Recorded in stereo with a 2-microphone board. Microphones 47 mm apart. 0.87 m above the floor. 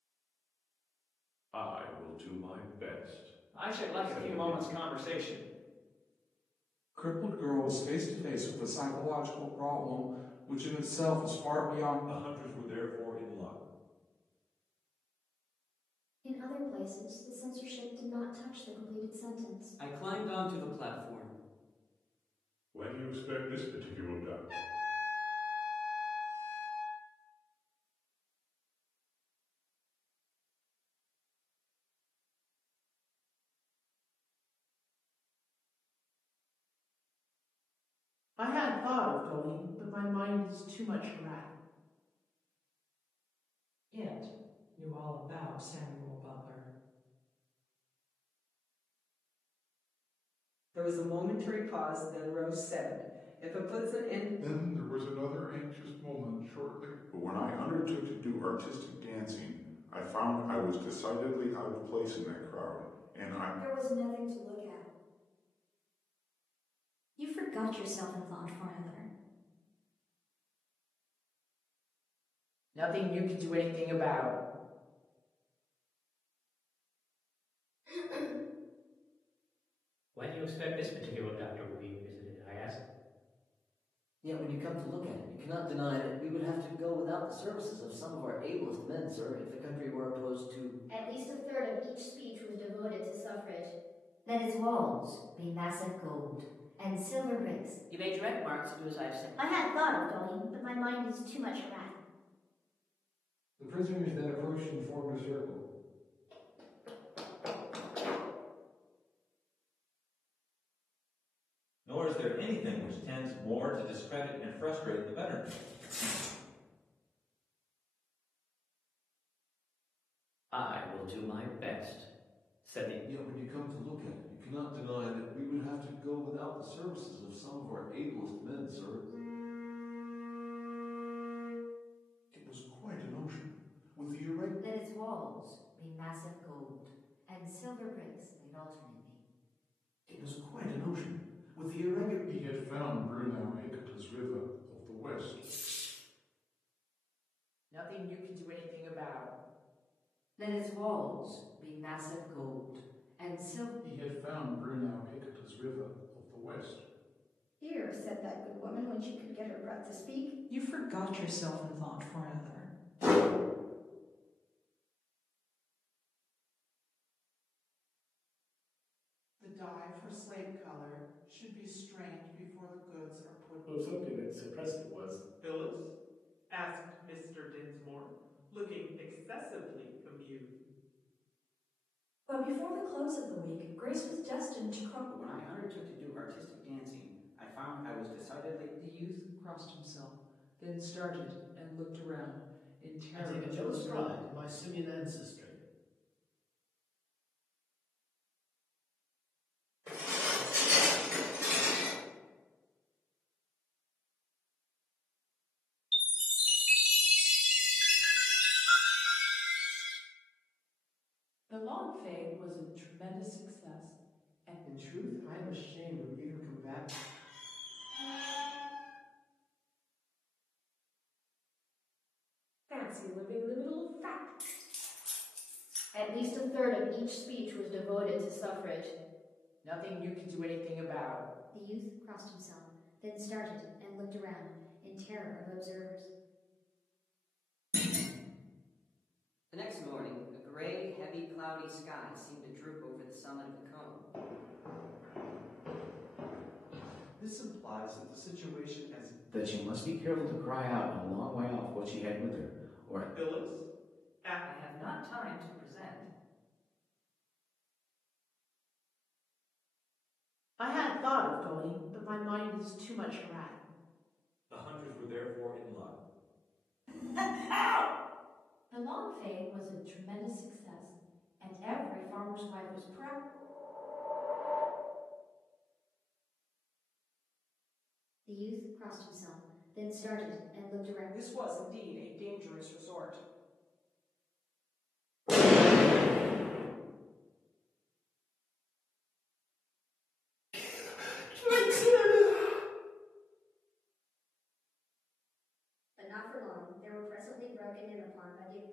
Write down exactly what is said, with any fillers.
I will do my best. Actually, I'd like a few moments conversation. Crippled girl was face to face with a psychological problem, which in itself is far beyond. The hunters were therefore in luck. In other places, the censorship did not touch the completed sentence. I climbed onto the platform. When do you expect this particular gun? I had thought of going, but my mind is too much rattled. Yet, knew all about Samuel Butler. There was a momentary pause, then Rose said, if it puts an end... Then there was another anxious moment shortly. But when I undertook to do artistic dancing, I found I was decidedly out of place in that crowd, and I... There was nothing to look at. You forgot yourself and thought forever. Nothing you can do anything about. When do you expect this particular doctor will be visited, I asked? Yet when you come to look at it, you cannot deny that we would have to go without the services of some of our ablest men, sir, if the country were opposed to... At least a third of each speech was devoted to suffrage. Let its walls be massive gold and silver bricks. You may direct Mark to do as I've said. I had thought of going, but my mind is too much rat. The prisoners then approached and formed a circle. Nor is there anything which tends more to discredit and frustrate the better. I will do my best, said he. Yet when you come to look at it, you cannot deny that we would have to go without the services of some of our ablest men, sir. It was quite an ocean, with the erect... Let its walls be massive gold, and silver bricks laid alternately. It was quite an ocean, with the irregular... He had found Brunei Hecata's river of the west. Nothing you can do anything about. Let its walls be massive gold, and silver... He had found Brunei Hecata's river of the west. Here, said that good woman when she could get her breath to speak. You forgot yourself and thought for another. The dye for slate color should be strained before the goods are put... Well, something that suppressed it was... Phyllis? Asked Mister Dinsmore, looking excessively amused. But before the close of the week, Grace was destined to crumble. When I undertook to do artistic dancing, I found I was decidedly... The youth crossed himself, then started and looked around in terror. I take a jealous pride in my simian ancestry. The long fade was a tremendous success, and in truth, I am ashamed of either combat. Fancy living in the middle of fact. At least a third of each speech was devoted to suffrage. Nothing you can do anything about. The youth crossed himself, then started and looked around in terror of observers. The next morning, a gray, heavy, cloudy sky seemed to droop over the summit of the cone. This implies that the situation as... That she must be careful to cry out a long way off what she had with her, or... Phyllis? I have not time to present. I had thought of going, but my mind is too much rat. The hunters were therefore in luck. Ow! The long fade was a tremendous success, and every farmer's wife was proud. The youth crossed himself, then started and looked around. This was indeed a dangerous resort. But not for long. They were presently broken in upon by the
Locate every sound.
1.5 s a man speaking: 10° left (ahead or behind), 0.6 m; by 4.5 s 60° right (ahead or behind), 1.6 m
3.5 s a man speaking: 30° right (ahead or behind), 0.9 m
7.0 s a woman speaking: 60° left (ahead or behind), 0.7 m
12.1 s a man speaking: 10° left (ahead or behind), 1.4 m
16.2 s a woman speaking: 20° left (ahead or behind), 1.0 m
19.8 s a man speaking: 30° left (ahead or behind), 0.5 m
22.7 s a man speaking: 70° right (ahead or behind), 0.8 m
24.5 s a trumpet: 25° right (ahead or behind), 0.9 m
38.4 s a woman speaking: 40° right (ahead or behind), 0.7 m
43.9 s a woman speaking: 65° right (ahead or behind), 1.4 m
50.8 s a woman speaking: 55° right (ahead or behind), 0.9 m
54.4 s a man speaking: centre (ahead or behind), 0.6 m
57.1 s a man speaking: 60° left (ahead or behind), 0.5 m
63.6 s a woman speaking: 55° right (ahead or behind), 1.6 m
67.2 s a woman speaking: 15° right (ahead or behind), 0.6 m
72.8 s a woman speaking: 25° right (ahead or behind), 0.5 m
77.9 s throat clearing: 60° right (ahead or behind), 1.3 m
80.2 s a man speaking: 20° right (ahead or behind), 0.6 m
84.2 s a man speaking: 40° right (ahead or behind), 1.1 m
90.9 s a woman speaking: 40° right (ahead or behind), 1.3 m
94.3 s a woman speaking: 65° right (ahead or behind), 1.1 m
97.9 s a man speaking: 30° right (ahead or behind), 0.5 m
99.4 s a woman speaking: 35° right (ahead or behind), 0.5 m
103.6 s a man speaking: 50° right (ahead or behind), 1.5 m
106.3 s running footsteps: 50° right (ahead or behind), 1.4 m; by 108.2 s 30° left (ahead or behind), 0.9 m
111.9 s a man speaking: 50° left (ahead or behind), 0.8 m
115.5 s tearing paper: centre (ahead or behind), 0.8 m
120.5 s a man speaking: 35° left (ahead or behind), 0.5 m
123.1 s a man speaking: 50° right (ahead or behind), 1.5 m
129.1 s a flute: 25° right (ahead or behind), 0.7 m
132.3 s a man speaking: 30° left (ahead or behind), 0.8 m
134.6 s a woman speaking: 45° left (ahead or behind), 0.7 m
140.1 s a man speaking: 20° left (ahead or behind), 1.3 m
142.3 s a man speaking: 15° left (ahead or behind), 1.0 m
145.4 s a dropped coin: 80° right, 0.6 m
147.7 s a woman speaking: 45° right (ahead or behind), 0.5 m
150.4 s a woman speaking: 20° left (ahead or behind), 1.5 m
153.8 s a man speaking: 50° right (ahead or behind), 1.5 m
157.6 s a woman speaking: 25° left (ahead or behind), 1.1 m
160.5 s a woman speaking: 20° left (ahead or behind), 0.5 m
163.0 s a whoosh: 60° right (ahead or behind), 1.0 m
169.4 s a woman speaking: 40° right (ahead or behind), 1.5 m
173.7 s a man speaking: 40° right (ahead or behind), 0.8 m
175.4 s a woman speaking: 40° right (ahead or behind), 1.1 m
182.3 s a woman speaking: 45° right (ahead or behind), 1.6 m
185.1 s a man speaking: centre (ahead or behind), 0.7 m
188.8 s a woman speaking: 35° right (ahead or behind), 0.9 m
193.1 s a man speaking: 65° right (ahead or behind), 1.3 m
199.9 s dishes clattering: 60° right (ahead or behind), 1.4 m
205.9 s a chime: 15° right (ahead or behind), 0.6 m
211.5 s a woman speaking: 5° left (ahead or behind), 0.9 m
214.6 s a man speaking: 45° right (ahead or behind), 0.9 m
216.9 s a squeak: 20° left (ahead or behind), 0.6 m
222.7 s a woman speaking: 45° right (ahead or behind), 0.7 m
224.4 s keys jangling: 15° left (ahead or behind), 0.6 m
225.9 s a woman speaking: 35° left (ahead or behind), 0.5 m
229.6 s a woman speaking: 25° right (ahead or behind), 0.5 m
231.5 s a woman speaking: 45° right (ahead or behind), 0.6 m
237.7 s a clunk: 60° right (ahead or behind), 0.9 m
239.5 s a man speaking: 35° left (ahead or behind), 0.5 m
244.1 s footsteps: 35° left (ahead or behind), 1.0 m; by 247.1 s 40° right (ahead or behind), 1.2 m
247.2 s a man speaking: 45° left (ahead or behind), 0.7 m
249.3 s a man speaking: 15° right (ahead or behind), 0.6 m
253.2 s a woman speaking: 35° left (ahead or behind), 0.9 m
254.5 s a man speaking: 15° left (ahead or behind), 0.9 m
260.6 s a woman speaking: 15° right (ahead or behind), 0.6 m
264.5 s a man speaking: 35° right (ahead or behind), 0.7 m
266.9 s laughter: 25° right (ahead or behind), 1.0 m
268.7 s a woman speaking: 60° right (ahead or behind), 1.5 m
273.2 s a whoosh: 50° right (ahead or behind), 1.6 m
278.3 s a woman speaking: 30° right (ahead or behind), 1.1 m
281.1 s a woman speaking: 30° right (ahead or behind), 1.1 m
285.3 s an explosion: 10° right (ahead or behind), 0.6 m
290.5 s a sneeze: 40° left (ahead or behind), 0.6 m
296.0 s a woman speaking: 55° right (ahead or behind), 1.6 m